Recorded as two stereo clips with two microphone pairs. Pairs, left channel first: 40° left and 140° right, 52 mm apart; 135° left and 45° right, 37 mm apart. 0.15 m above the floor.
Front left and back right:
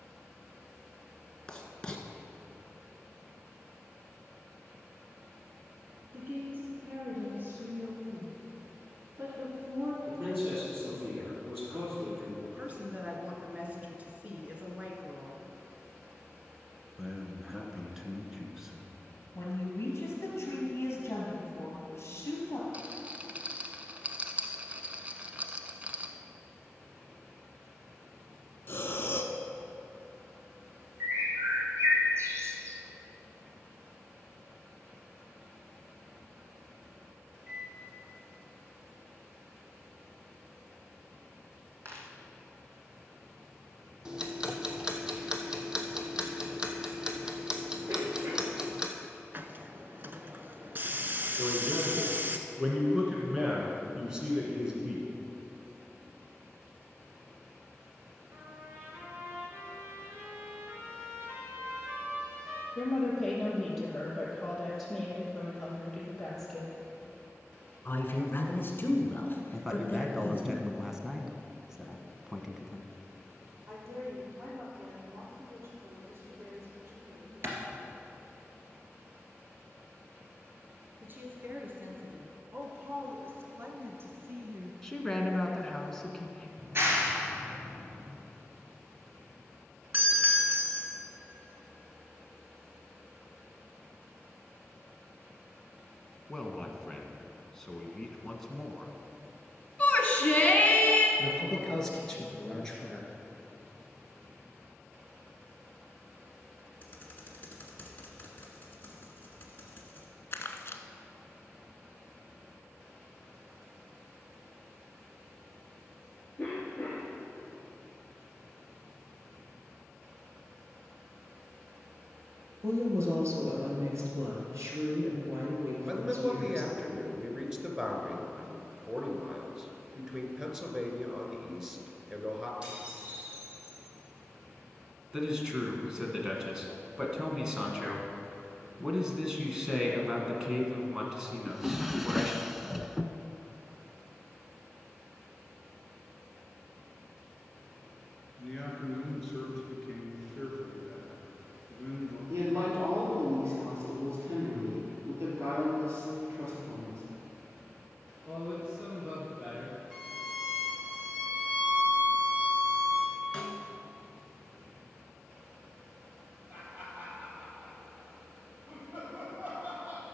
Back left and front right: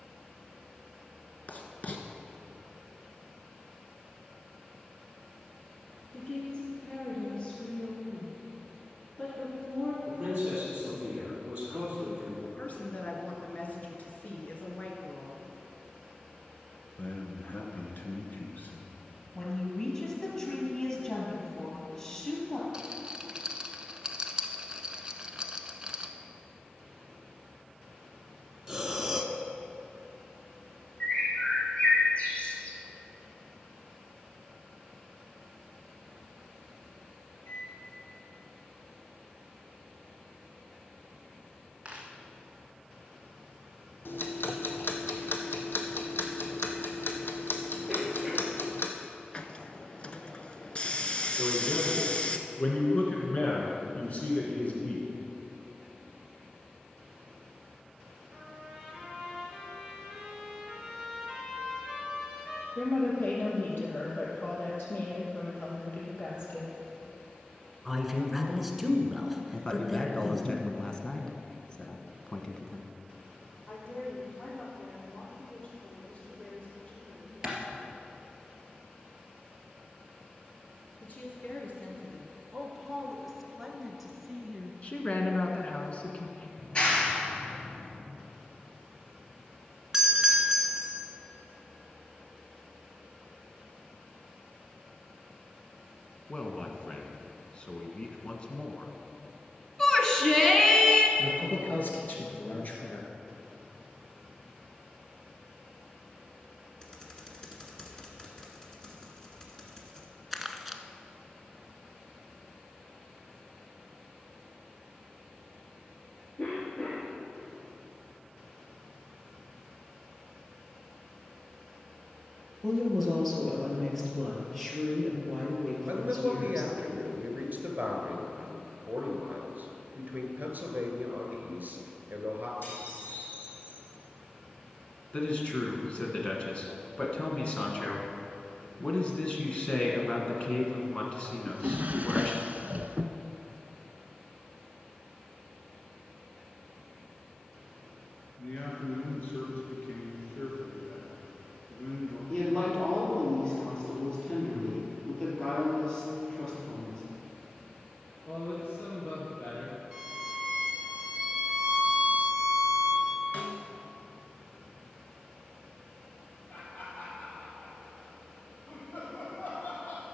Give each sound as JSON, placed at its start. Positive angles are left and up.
{"t": 1.5, "sound": "writing", "azimuth_deg": 110, "distance_m": 1.2}
{"t": 6.1, "sound": "a woman speaking", "azimuth_deg": -165, "distance_m": 2.0}
{"t": 10.1, "sound": "a man speaking", "azimuth_deg": -105, "distance_m": 4.5}
{"t": 12.4, "sound": "a woman speaking", "azimuth_deg": 170, "distance_m": 1.9}
{"t": 17.0, "sound": "a man speaking", "azimuth_deg": 140, "distance_m": 1.7}
{"t": 19.4, "sound": "a woman speaking", "azimuth_deg": 75, "distance_m": 3.0}
{"t": 22.7, "sound": "a rattle", "azimuth_deg": -100, "distance_m": 0.7}
{"t": 28.7, "sound": "breathing", "azimuth_deg": 35, "distance_m": 0.9}
{"t": 31.0, "sound": "a bird", "azimuth_deg": -170, "distance_m": 1.6}
{"t": 37.5, "sound": "a microwave", "azimuth_deg": 145, "distance_m": 2.5}
{"t": 41.9, "sound": "a dropped coin", "azimuth_deg": -105, "distance_m": 1.4}
{"t": 44.0, "sound": "ticking", "azimuth_deg": 150, "distance_m": 1.1}
{"t": 47.9, "sound": "a cough", "azimuth_deg": -130, "distance_m": 3.0}
{"t": 49.3, "sound": "a hiss", "azimuth_deg": -170, "distance_m": 0.8}
{"t": 51.4, "sound": "a man speaking", "azimuth_deg": 155, "distance_m": 2.0}
{"t": 58.3, "sound": "a trumpet", "azimuth_deg": -130, "distance_m": 3.0}
{"t": 62.8, "sound": "a woman speaking", "azimuth_deg": 125, "distance_m": 4.5}
{"t": 67.8, "sound": "a man speaking", "azimuth_deg": 40, "distance_m": 1.5}
{"t": 69.5, "sound": "a man speaking", "azimuth_deg": 160, "distance_m": 1.0}
{"t": 73.7, "sound": "a woman speaking", "azimuth_deg": -165, "distance_m": 4.0}
{"t": 77.4, "sound": "a clap", "azimuth_deg": -115, "distance_m": 2.5}
{"t": 81.0, "sound": "a woman speaking", "azimuth_deg": 175, "distance_m": 2.5}
{"t": 82.5, "sound": "a woman speaking", "azimuth_deg": -130, "distance_m": 1.6}
{"t": 84.8, "sound": "a woman speaking", "azimuth_deg": 120, "distance_m": 1.3}
{"t": 86.6, "sound": "a clap", "azimuth_deg": -165, "distance_m": 3.0}
{"t": 89.9, "sound": "a doorbell", "azimuth_deg": -115, "distance_m": 2.0}
{"t": 96.3, "sound": "a man speaking", "azimuth_deg": 120, "distance_m": 1.2}
{"t": 99.8, "sound": "a shout", "azimuth_deg": 80, "distance_m": 1.6}
{"t": 101.2, "sound": "a man speaking", "azimuth_deg": 115, "distance_m": 2.5}
{"t": 106.8, "sound": "typing on a keyboard", "azimuth_deg": 80, "distance_m": 1.8}
{"t": 110.3, "sound": "crumpling", "azimuth_deg": 45, "distance_m": 0.8}
{"t": 116.4, "sound": "a cough", "azimuth_deg": 100, "distance_m": 3.0}
{"t": 122.6, "sound": "a woman speaking", "azimuth_deg": -140, "distance_m": 3.0}
{"t": 125.9, "sound": "a man speaking", "azimuth_deg": -70, "distance_m": 1.9}
{"t": 132.6, "sound": "dishes clattering", "azimuth_deg": 150, "distance_m": 3.5}
{"t": 135.1, "sound": "a man speaking", "azimuth_deg": 155, "distance_m": 1.7}
{"t": 141.5, "sound": "a drawer", "azimuth_deg": -60, "distance_m": 0.5}
{"t": 148.4, "sound": "a man speaking", "azimuth_deg": 125, "distance_m": 3.0}
{"t": 152.3, "sound": "a man speaking", "azimuth_deg": -160, "distance_m": 4.0}
{"t": 158.2, "sound": "a man speaking", "azimuth_deg": 150, "distance_m": 3.5}
{"t": 159.9, "sound": "a violin", "azimuth_deg": -95, "distance_m": 1.9}
{"t": 163.3, "sound": "a snare drum", "azimuth_deg": 110, "distance_m": 1.3}
{"t": 166.5, "sound": "laughter", "azimuth_deg": 165, "distance_m": 4.0}